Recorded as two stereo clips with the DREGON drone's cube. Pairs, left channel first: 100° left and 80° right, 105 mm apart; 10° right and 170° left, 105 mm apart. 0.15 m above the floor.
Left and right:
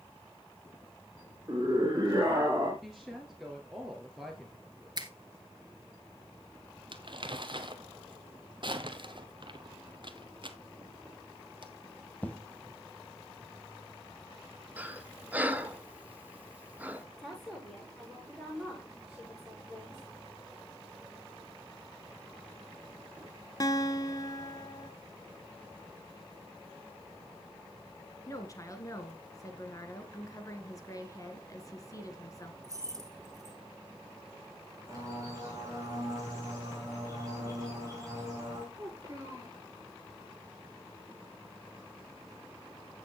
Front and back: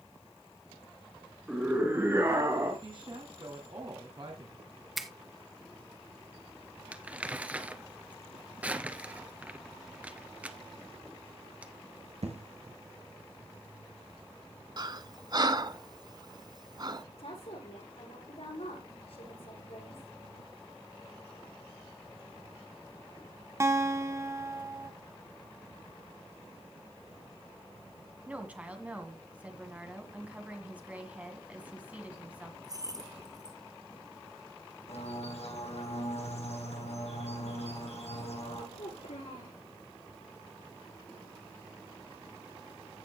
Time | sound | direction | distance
1.5 | a scream | 110° right | 1.8 m
2.8 | a woman speaking | 165° right | 1.5 m
5.0 | a finger snap | 100° right | 1.3 m
6.9 | crumpling | 110° right | 0.9 m
12.2 | an explosion | 175° left | 1.4 m
14.8 | breathing | 150° right | 0.8 m
17.2 | a woman speaking | 10° left | 8.5 m
23.6 | a guitar | 125° left | 0.9 m
28.3 | a woman speaking | 105° left | 1.6 m
32.6 | keys jangling | 135° right | 3 m
34.9 | a bird | 20° right | 7.5 m
38.8 | a child speaking | 20° right | 8 m